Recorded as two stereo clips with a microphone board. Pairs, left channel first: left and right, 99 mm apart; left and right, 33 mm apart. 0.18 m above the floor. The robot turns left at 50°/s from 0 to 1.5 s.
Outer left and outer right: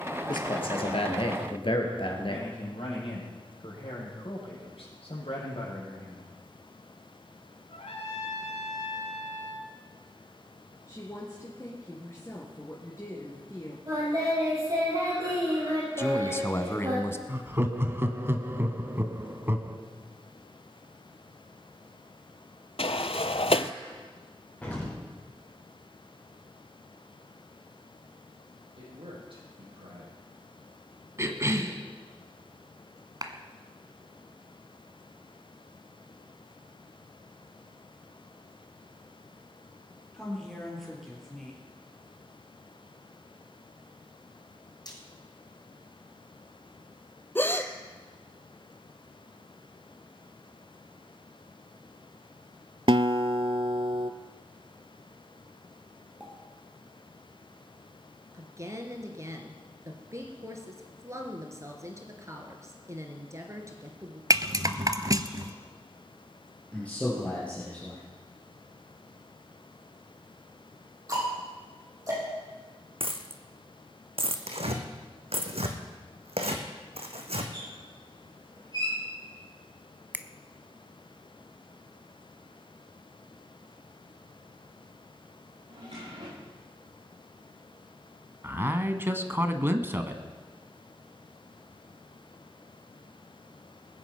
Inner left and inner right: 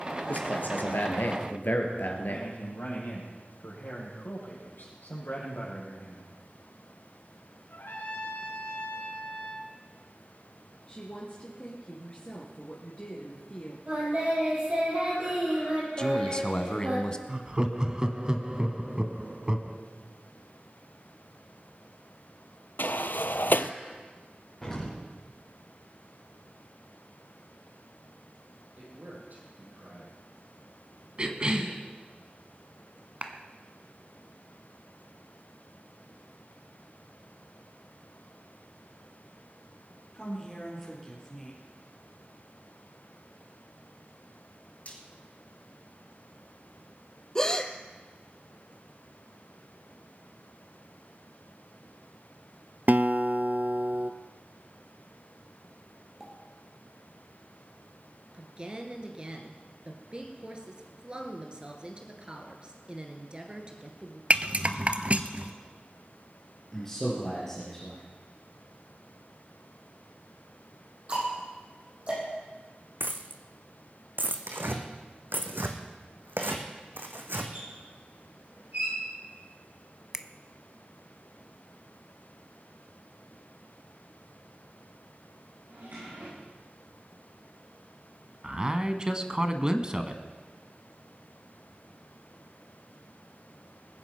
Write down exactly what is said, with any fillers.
This class has a bad name, a very bad name. And running in for hair and curl papers, some bread and butter in her hand. She wants to thank you herself for what you did in the field. Julius, however, in almost... Come here and forgive me. Again and again, the big horses flung themselves into the collars in an endeavor to get the wood. I'm so glad, said his wife. I just caught a glimpse of it.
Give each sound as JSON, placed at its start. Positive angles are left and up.
{"t": 0.3, "sound": "a man speaking", "azimuth_deg": 125, "distance_m": 3.0}
{"t": 2.3, "sound": "a man speaking", "side_deg": 65, "distance_m": 6.5}
{"t": 7.7, "sound": "a trumpet", "side_deg": 85, "distance_m": 4.5}
{"t": 10.9, "sound": "a woman speaking", "side_deg": 30, "distance_m": 2.5}
{"t": 13.9, "sound": "singing", "side_deg": -35, "distance_m": 7.0}
{"t": 16.0, "sound": "a man speaking", "side_deg": 25, "distance_m": 1.1}
{"t": 17.3, "sound": "laughter", "side_deg": -25, "distance_m": 1.2}
{"t": 22.8, "sound": "a sliding door", "side_deg": 80, "distance_m": 0.7}
{"t": 24.6, "sound": "an explosion", "side_deg": 15, "distance_m": 5.5}
{"t": 28.8, "sound": "a man speaking", "side_deg": -60, "distance_m": 7.0}
{"t": 31.2, "sound": "a cough", "side_deg": -30, "distance_m": 1.5}
{"t": 33.2, "sound": "a clap", "side_deg": -40, "distance_m": 1.5}
{"t": 40.1, "sound": "a woman speaking", "side_deg": 0, "distance_m": 3.5}
{"t": 44.9, "sound": "frying", "side_deg": 45, "distance_m": 2.5}
{"t": 47.4, "sound": "a gasp", "side_deg": 20, "distance_m": 1.0}
{"t": 52.9, "sound": "a guitar", "side_deg": -60, "distance_m": 0.5}
{"t": 56.2, "sound": "a pop", "side_deg": -10, "distance_m": 5.0}
{"t": 58.3, "sound": "a woman speaking", "side_deg": -30, "distance_m": 2.5}
{"t": 64.3, "sound": "a rattle", "side_deg": -40, "distance_m": 0.8}
{"t": 66.7, "sound": "a man speaking", "side_deg": 15, "distance_m": 3.5}
{"t": 71.1, "sound": "ticking", "side_deg": -35, "distance_m": 8.0}
{"t": 73.0, "sound": "a dropped coin", "side_deg": -65, "distance_m": 1.3}
{"t": 74.5, "sound": "tearing paper", "side_deg": -85, "distance_m": 2.0}
{"t": 77.5, "sound": "a squeak", "side_deg": -50, "distance_m": 6.5}
{"t": 80.1, "sound": "a finger snap", "side_deg": -15, "distance_m": 0.8}
{"t": 85.7, "sound": "a drawer", "side_deg": -60, "distance_m": 9.5}
{"t": 88.4, "sound": "a man speaking", "side_deg": -25, "distance_m": 1.1}